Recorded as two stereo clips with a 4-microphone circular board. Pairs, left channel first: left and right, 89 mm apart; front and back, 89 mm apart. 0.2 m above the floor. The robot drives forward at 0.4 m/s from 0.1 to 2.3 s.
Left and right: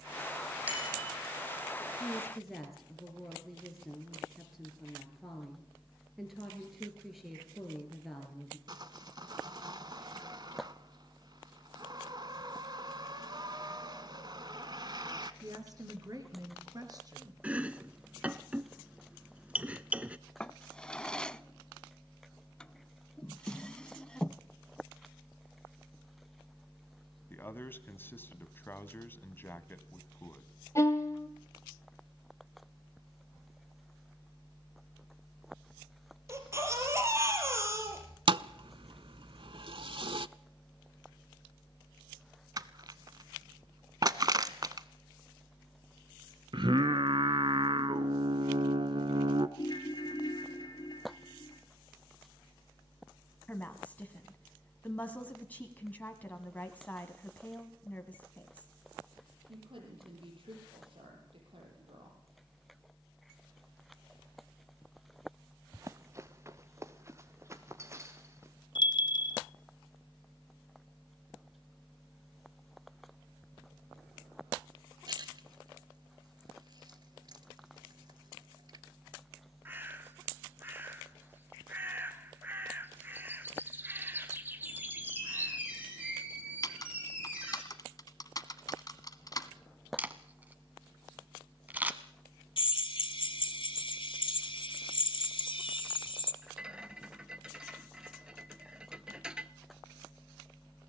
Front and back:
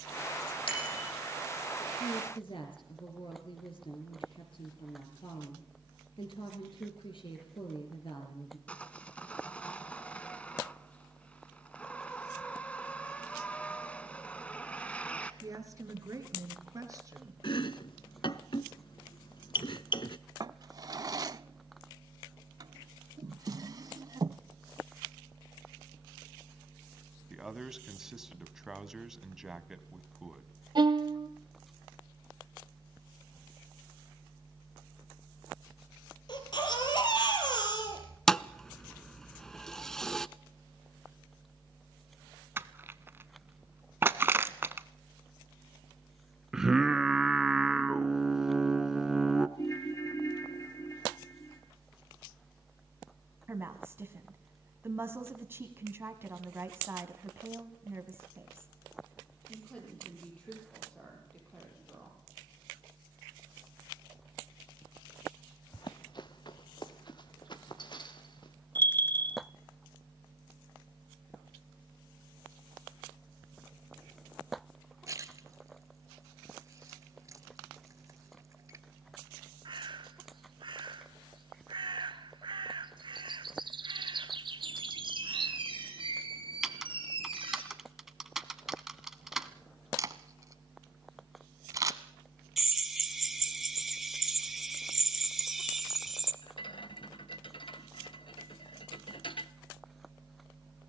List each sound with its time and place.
0.7 s a bicycle bell: 20° right, 6 m
2.0 s a woman speaking: 5° right, 3.5 m
8.7 s sawing: 70° right, 1.0 m
15.4 s a woman speaking: 130° right, 3.5 m
17.4 s chopping: 15° right, 0.7 m
20.4 s a drawer: 165° left, 0.5 m
27.3 s a man speaking: 105° left, 1.1 m
30.8 s a violin: 145° left, 1.9 m
36.3 s a baby crying: 30° right, 3 m
38.3 s a thud: 85° right, 0.5 m
42.6 s crushing: 120° right, 0.7 m
46.5 s singing: 95° right, 0.9 m
49.6 s a ringtone: 50° left, 2.0 m
53.5 s a woman speaking: 145° left, 1.4 m
59.5 s a woman speaking: 75° right, 8 m
65.7 s running footsteps: 35° right, 0.8 m; by 68.5 s 30° right, 3 m
68.8 s a bell: 65° left, 1.2 m
75.1 s a splash: 130° right, 0.9 m
79.7 s a bird: 160° right, 1.1 m
84.6 s a squeak: 165° right, 6 m
86.6 s typing on a keyboard: 95° left, 1.0 m
90.0 s a camera shutter: 155° right, 1.1 m
92.6 s a drill: 95° left, 1.1 m
96.4 s a rattle: 10° right, 0.8 m